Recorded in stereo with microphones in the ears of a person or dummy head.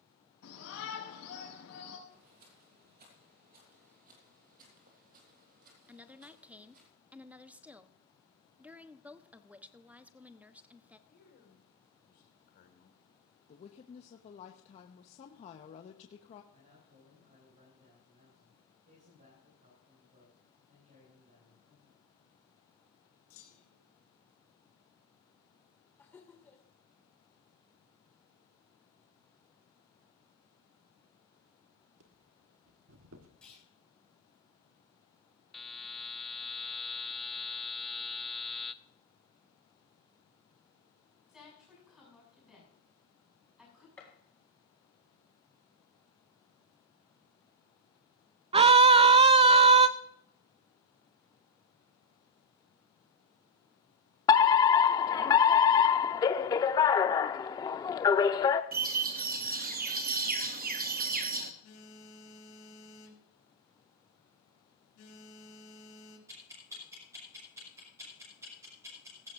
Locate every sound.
0.4 s a shout: 85° left, 5 m
2.1 s footsteps: 45° right (ahead or behind), 2.5 m; by 6.9 s 50° right (ahead or behind), 4.5 m
5.9 s a woman speaking: 5° right (ahead or behind), 0.9 m
11.1 s a man speaking: 50° left (ahead or behind), 6 m
13.5 s a woman speaking: 40° left (ahead or behind), 1.0 m
16.5 s a man speaking: 40° right (ahead or behind), 6.5 m
23.3 s a clunk: 50° left (ahead or behind), 3 m
26.0 s laughter: 10° left (ahead or behind), 2 m
32.0 s breathing: 75° right (ahead or behind), 1.5 m
33.4 s a clunk: 5° left (ahead or behind), 5 m
35.5 s a buzzer: 5° left (ahead or behind), 0.5 m
41.3 s a woman speaking: centre (ahead or behind), 7 m
44.0 s a gunshot: 10° left (ahead or behind), 1.9 m
48.5 s a scream: 30° right (ahead or behind), 0.7 m
54.3 s a fire alarm: 20° left (ahead or behind), 0.7 m
58.7 s a bird: 45° right (ahead or behind), 0.8 m
61.6 s a phone buzzing: 75° left (ahead or behind), 4 m
66.3 s ticking: 15° right (ahead or behind), 5 m